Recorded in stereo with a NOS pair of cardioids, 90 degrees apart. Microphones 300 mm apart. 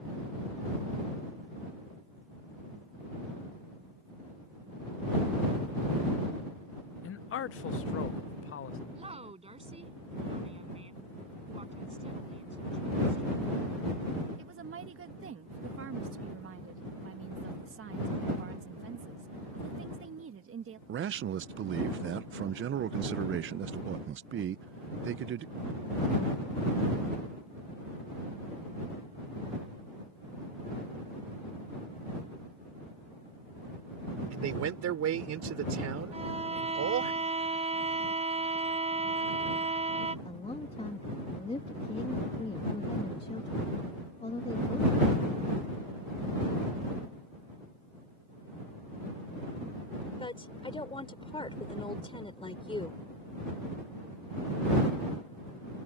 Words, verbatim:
An artful stroke of policy. Hello, Darcy. The young man walked unsteadily into the street. It was a mighty good thing for the farmers to be reminded, by means of the signs on their barns and fences, of the things they needed in daily. Rationalists believe that, from general consideration as to what must be, they could do. And they went their way into the town, and all. A long time ago, lived a king and queen who had no children. Although they both. But I don't want to part with an old tenant like you.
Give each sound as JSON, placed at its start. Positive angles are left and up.
{"t": 7.0, "sound": "a man speaking", "azimuth_deg": 50}
{"t": 8.9, "sound": "a woman speaking", "azimuth_deg": -20}
{"t": 14.4, "sound": "a woman speaking", "azimuth_deg": -50}
{"t": 20.9, "sound": "a man speaking", "azimuth_deg": -45}
{"t": 34.3, "sound": "a man speaking", "azimuth_deg": -65}
{"t": 36.1, "sound": "a violin", "azimuth_deg": -20}
{"t": 40.2, "sound": "a woman speaking", "azimuth_deg": 20}
{"t": 50.2, "sound": "a woman speaking", "azimuth_deg": 20}